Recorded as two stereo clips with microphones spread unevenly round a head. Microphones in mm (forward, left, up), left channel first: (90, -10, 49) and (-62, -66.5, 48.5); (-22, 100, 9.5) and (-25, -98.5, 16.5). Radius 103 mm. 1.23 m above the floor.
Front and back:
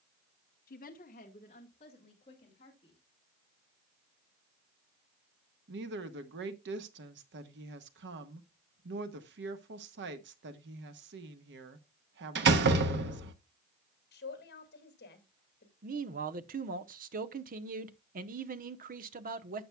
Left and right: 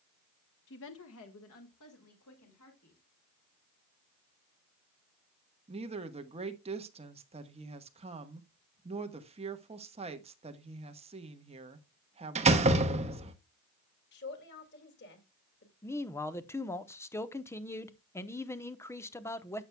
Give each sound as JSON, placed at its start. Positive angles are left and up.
{"t": 0.7, "sound": "a woman speaking", "azimuth_deg": 50, "distance_m": 0.7}
{"t": 5.7, "sound": "a woman speaking", "azimuth_deg": -150, "distance_m": 1.3}
{"t": 12.3, "sound": "a door slam", "azimuth_deg": -150, "distance_m": 1.1}
{"t": 14.1, "sound": "a man speaking", "azimuth_deg": 50, "distance_m": 2.5}
{"t": 15.8, "sound": "a man speaking", "azimuth_deg": 165, "distance_m": 0.9}